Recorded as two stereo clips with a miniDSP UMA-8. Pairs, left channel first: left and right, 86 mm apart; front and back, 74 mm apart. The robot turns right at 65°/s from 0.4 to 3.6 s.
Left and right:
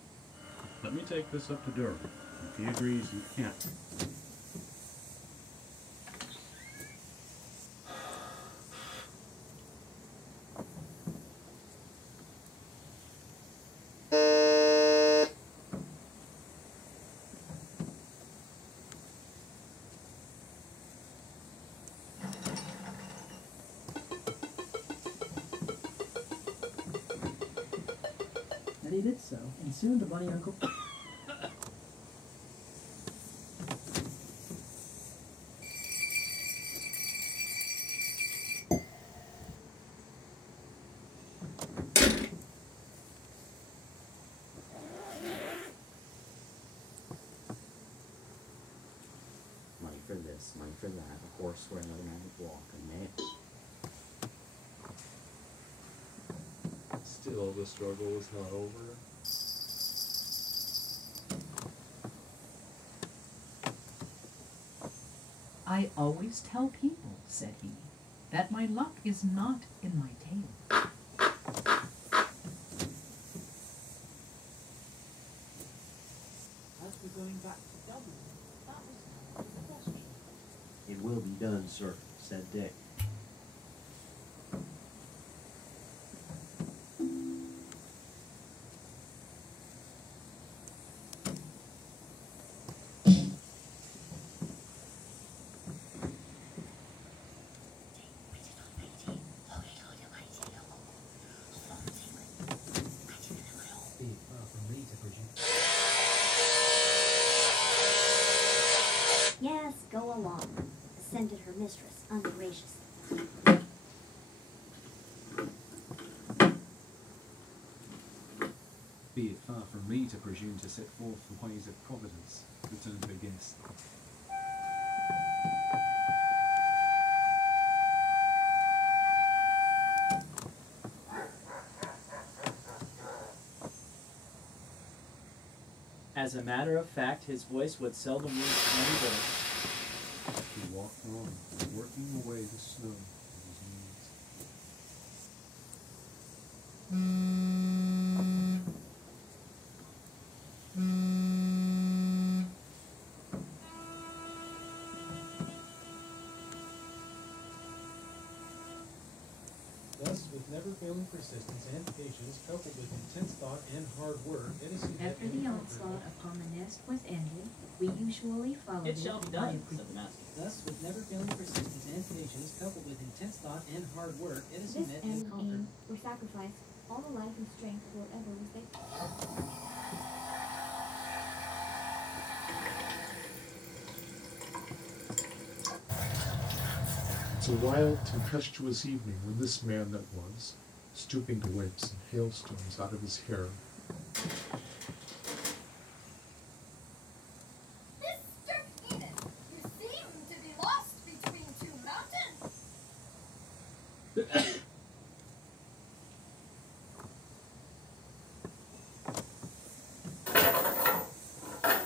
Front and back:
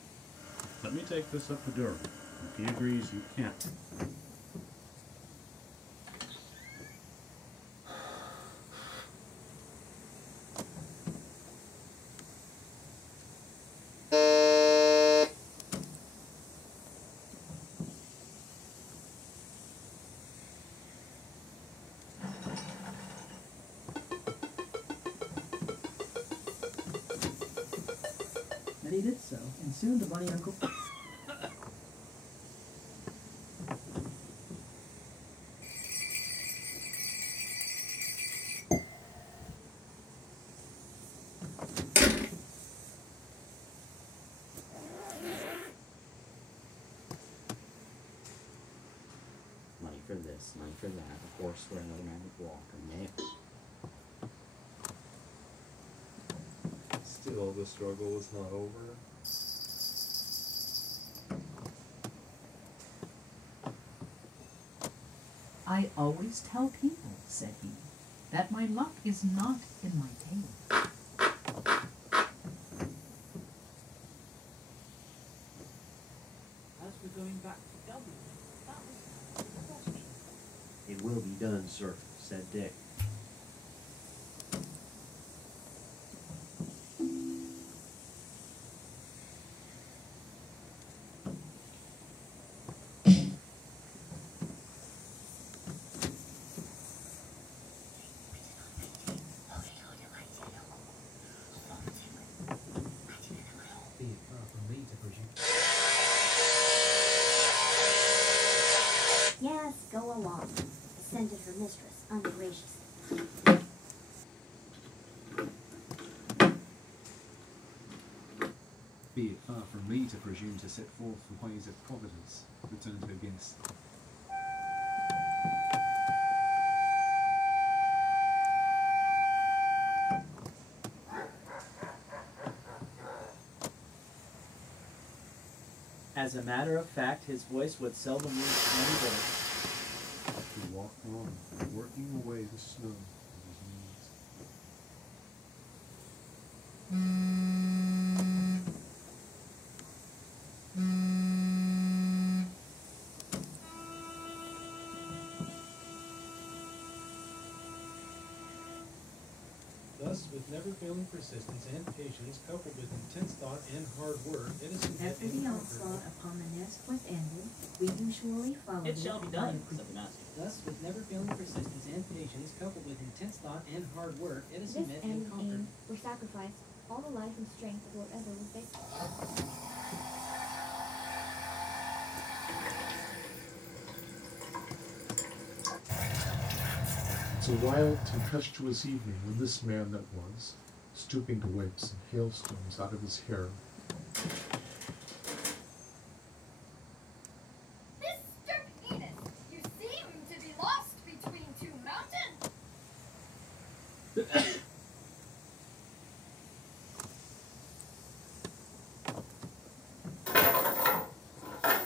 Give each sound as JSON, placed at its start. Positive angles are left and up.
{"t": 0.8, "sound": "a man speaking", "azimuth_deg": 110, "distance_m": 1.1}
{"t": 3.6, "sound": "keys jangling", "azimuth_deg": 95, "distance_m": 1.8}
{"t": 6.1, "sound": "a squeak", "azimuth_deg": -160, "distance_m": 0.6}
{"t": 7.8, "sound": "breathing", "azimuth_deg": 180, "distance_m": 0.8}
{"t": 14.1, "sound": "a buzzer", "azimuth_deg": 135, "distance_m": 1.1}
{"t": 22.2, "sound": "a rattle", "azimuth_deg": -25, "distance_m": 1.3}
{"t": 23.9, "sound": "a ringtone", "azimuth_deg": 85, "distance_m": 1.5}
{"t": 28.8, "sound": "a man speaking", "azimuth_deg": 70, "distance_m": 1.6}
{"t": 30.6, "sound": "a cough", "azimuth_deg": -140, "distance_m": 1.3}
{"t": 35.6, "sound": "a bell", "azimuth_deg": -60, "distance_m": 0.5}
{"t": 38.7, "sound": "dishes clattering", "azimuth_deg": 135, "distance_m": 1.5}
{"t": 42.0, "sound": "a door slam", "azimuth_deg": 135, "distance_m": 1.1}
{"t": 44.7, "sound": "a zipper", "azimuth_deg": 165, "distance_m": 0.6}
{"t": 49.8, "sound": "a man speaking", "azimuth_deg": 55, "distance_m": 1.9}
{"t": 53.2, "sound": "a cowbell", "azimuth_deg": 135, "distance_m": 0.8}
{"t": 57.0, "sound": "a man speaking", "azimuth_deg": 155, "distance_m": 1.8}
{"t": 59.2, "sound": "a bell", "azimuth_deg": 10, "distance_m": 1.0}
{"t": 65.7, "sound": "a woman speaking", "azimuth_deg": -160, "distance_m": 1.5}
{"t": 70.7, "sound": "a clap", "azimuth_deg": 140, "distance_m": 0.8}
{"t": 76.8, "sound": "a woman speaking", "azimuth_deg": 110, "distance_m": 2.5}
{"t": 80.9, "sound": "a man speaking", "azimuth_deg": 110, "distance_m": 1.4}
{"t": 83.0, "sound": "a pop", "azimuth_deg": -160, "distance_m": 1.4}
{"t": 87.0, "sound": "a ringtone", "azimuth_deg": 100, "distance_m": 0.7}
{"t": 93.0, "sound": "a snare drum", "azimuth_deg": -95, "distance_m": 0.5}
{"t": 97.9, "sound": "whispering", "azimuth_deg": -175, "distance_m": 1.2}
{"t": 104.0, "sound": "a man speaking", "azimuth_deg": 130, "distance_m": 2.5}
{"t": 105.4, "sound": "hammering", "azimuth_deg": 100, "distance_m": 1.2}
{"t": 109.4, "sound": "a woman speaking", "azimuth_deg": 180, "distance_m": 1.4}
{"t": 112.2, "sound": "a drawer", "azimuth_deg": 85, "distance_m": 0.7}
{"t": 119.2, "sound": "a man speaking", "azimuth_deg": -135, "distance_m": 1.1}
{"t": 124.3, "sound": "a flute", "azimuth_deg": -140, "distance_m": 1.0}
{"t": 131.1, "sound": "laughter", "azimuth_deg": 90, "distance_m": 1.6}
{"t": 136.2, "sound": "a man speaking", "azimuth_deg": -175, "distance_m": 1.5}
{"t": 138.3, "sound": "a splash", "azimuth_deg": 155, "distance_m": 1.0}
{"t": 140.6, "sound": "a man speaking", "azimuth_deg": -140, "distance_m": 1.2}
{"t": 146.9, "sound": "a phone buzzing", "azimuth_deg": -145, "distance_m": 0.7}
{"t": 153.6, "sound": "a violin", "azimuth_deg": 135, "distance_m": 2.0}
{"t": 160.0, "sound": "a man speaking", "azimuth_deg": 110, "distance_m": 2.0}
{"t": 165.0, "sound": "a woman speaking", "azimuth_deg": -160, "distance_m": 1.5}
{"t": 168.8, "sound": "a man speaking", "azimuth_deg": 75, "distance_m": 1.5}
{"t": 170.3, "sound": "a man speaking", "azimuth_deg": 130, "distance_m": 2.5}
{"t": 174.7, "sound": "a woman speaking", "azimuth_deg": 120, "distance_m": 1.6}
{"t": 178.7, "sound": "a blender", "azimuth_deg": -155, "distance_m": 1.1}
{"t": 182.5, "sound": "a running tap", "azimuth_deg": 0, "distance_m": 1.0}
{"t": 185.9, "sound": "a bird", "azimuth_deg": 100, "distance_m": 2.0}
{"t": 187.3, "sound": "a man speaking", "azimuth_deg": -175, "distance_m": 1.7}
{"t": 194.1, "sound": "a cupboard door", "azimuth_deg": -155, "distance_m": 0.8}
{"t": 198.0, "sound": "a shout", "azimuth_deg": 125, "distance_m": 2.5}
{"t": 204.2, "sound": "a sneeze", "azimuth_deg": -125, "distance_m": 1.3}
{"t": 210.3, "sound": "a rattle", "azimuth_deg": 55, "distance_m": 0.9}